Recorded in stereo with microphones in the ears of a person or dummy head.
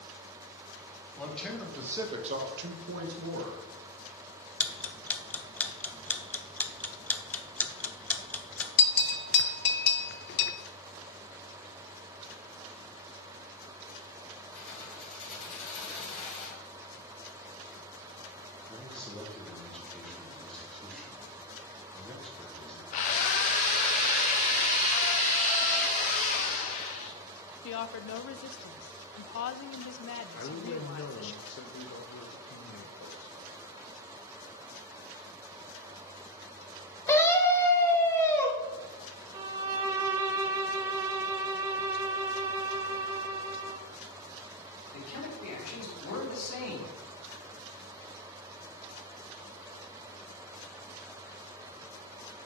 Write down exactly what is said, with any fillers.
Montana Pacific's off two points more. He offered no resistance, and pausing in his madness, he realized that she... The chemical reactions were the same.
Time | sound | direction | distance
1.2 | a man speaking | 10° left (ahead or behind) | 2.5 m
4.6 | ticking | 10° left (ahead or behind) | 0.6 m
8.8 | a bell | 50° left (ahead or behind) | 0.6 m
14.5 | keys jangling | 30° left (ahead or behind) | 5 m
18.7 | a man speaking | centre (ahead or behind) | 1.7 m
22.9 | a drill | 40° left (ahead or behind) | 0.7 m
27.6 | a woman speaking | 70° left (ahead or behind) | 0.6 m
30.4 | a man speaking | 65° left (ahead or behind) | 0.9 m
37.1 | a scream | 15° left (ahead or behind) | 1.7 m
39.3 | a violin | 15° right (ahead or behind) | 0.7 m
44.9 | a man speaking | 85° left | 4 m